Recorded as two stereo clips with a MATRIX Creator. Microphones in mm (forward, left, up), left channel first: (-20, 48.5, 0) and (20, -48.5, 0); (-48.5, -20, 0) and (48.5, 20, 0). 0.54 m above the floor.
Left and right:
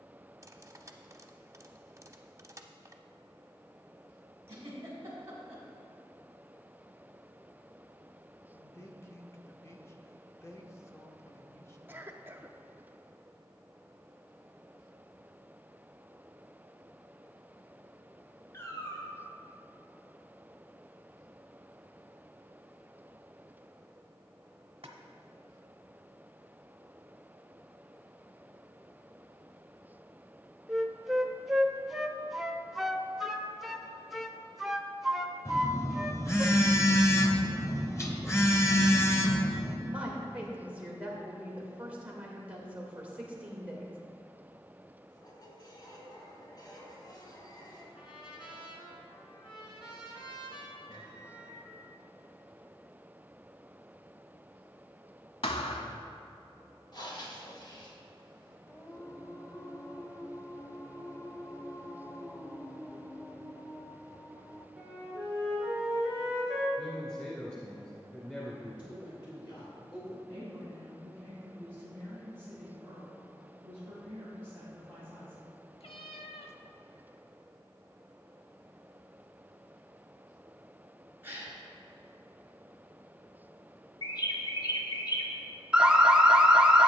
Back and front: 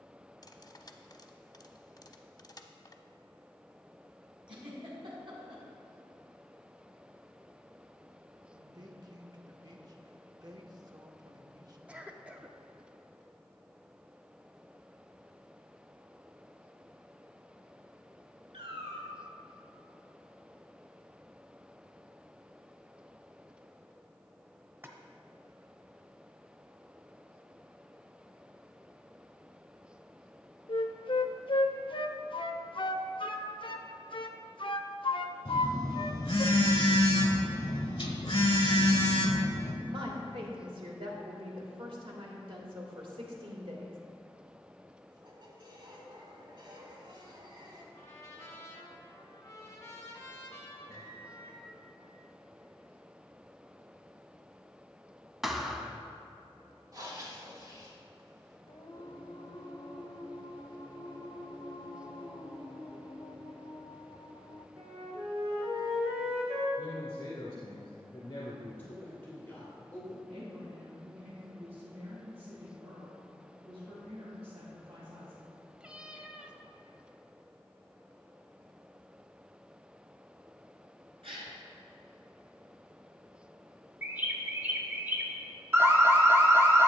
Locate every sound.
0.4 s cutlery clinking: 120° right, 0.7 m
4.5 s a giggle: 5° right, 3 m
8.5 s a man speaking: 60° left, 0.9 m
11.9 s a cough: 35° right, 0.7 m
18.5 s a cat meowing: 50° left, 2 m
24.8 s a splash: 45° right, 0.8 m
30.7 s a flute: 155° right, 0.6 m
35.5 s a phone buzzing: 170° left, 1.2 m
39.9 s a woman speaking: 5° left, 1.8 m
45.1 s a squeak: 65° left, 1.8 m
47.9 s a trumpet: 145° left, 1.7 m
50.9 s a microwave: 85° left, 1.6 m
55.4 s a thud: 110° left, 0.7 m
56.9 s breathing: 75° left, 1.6 m
58.7 s singing: 170° left, 1.0 m
64.8 s a flute: 15° left, 3.5 m
66.8 s a man speaking: straight behind, 1.7 m
68.8 s a man speaking: 140° left, 2 m
70.3 s a woman speaking: 35° left, 3 m
75.8 s a cat meowing: 105° left, 0.7 m
81.2 s a gasp: straight ahead, 2 m
84.0 s a bird: 90° left, 1.0 m
85.7 s an alarm: straight ahead, 0.8 m